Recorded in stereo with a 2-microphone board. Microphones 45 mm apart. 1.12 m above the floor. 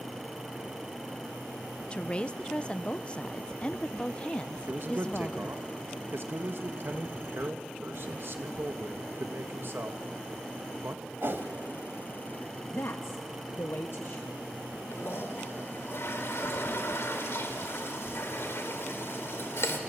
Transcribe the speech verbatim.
To raise the dress on both sides and with both hands is vulgar. As good as Lieutenant Harold Percy C. Goldwyn could make himself. What? That's the way to shoot.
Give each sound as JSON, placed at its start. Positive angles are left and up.
{"t": 1.9, "sound": "a woman speaking", "side_deg": 25, "distance_m": 0.5}
{"t": 4.7, "sound": "a man speaking", "side_deg": -65, "distance_m": 1.6}
{"t": 11.2, "sound": "a whoosh", "side_deg": -60, "distance_m": 1.8}
{"t": 12.6, "sound": "a man speaking", "side_deg": 70, "distance_m": 1.1}
{"t": 14.9, "sound": "a toilet flushing", "side_deg": 75, "distance_m": 2.0}